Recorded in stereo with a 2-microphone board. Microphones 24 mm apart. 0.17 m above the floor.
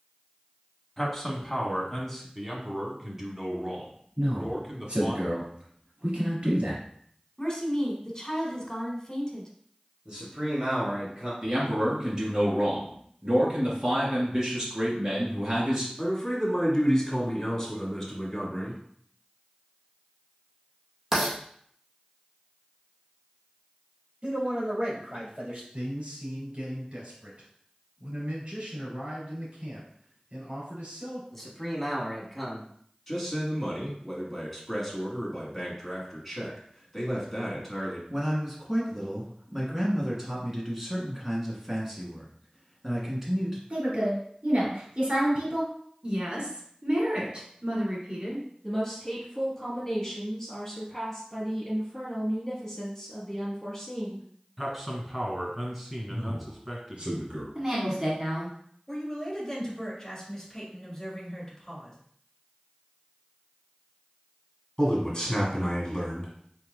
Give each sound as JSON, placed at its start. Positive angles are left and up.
{"t": 1.0, "sound": "a man speaking", "side_deg": 5, "distance_m": 1.1}
{"t": 2.4, "sound": "a man speaking", "side_deg": -20, "distance_m": 1.1}
{"t": 4.2, "sound": "a man speaking", "side_deg": -60, "distance_m": 2.5}
{"t": 7.4, "sound": "a woman speaking", "side_deg": 25, "distance_m": 1.1}
{"t": 10.1, "sound": "a man speaking", "side_deg": -40, "distance_m": 2.0}
{"t": 11.4, "sound": "a man speaking", "side_deg": -35, "distance_m": 2.5}
{"t": 16.0, "sound": "a man speaking", "side_deg": 15, "distance_m": 1.5}
{"t": 21.1, "sound": "writing", "side_deg": -15, "distance_m": 1.9}
{"t": 24.2, "sound": "a man speaking", "side_deg": -55, "distance_m": 2.5}
{"t": 25.7, "sound": "a man speaking", "side_deg": -60, "distance_m": 2.5}
{"t": 31.3, "sound": "a man speaking", "side_deg": 0, "distance_m": 1.0}
{"t": 33.1, "sound": "a man speaking", "side_deg": 0, "distance_m": 1.7}
{"t": 38.1, "sound": "a man speaking", "side_deg": -15, "distance_m": 1.4}
{"t": 43.7, "sound": "a woman speaking", "side_deg": -60, "distance_m": 2.5}
{"t": 46.0, "sound": "a woman speaking", "side_deg": -50, "distance_m": 1.7}
{"t": 48.6, "sound": "a woman speaking", "side_deg": 10, "distance_m": 3.0}
{"t": 54.6, "sound": "a man speaking", "side_deg": -10, "distance_m": 1.3}
{"t": 56.1, "sound": "a man speaking", "side_deg": -55, "distance_m": 2.0}
{"t": 57.5, "sound": "a woman speaking", "side_deg": -20, "distance_m": 1.3}
{"t": 58.9, "sound": "a woman speaking", "side_deg": 15, "distance_m": 2.0}
{"t": 64.8, "sound": "a man speaking", "side_deg": 25, "distance_m": 1.7}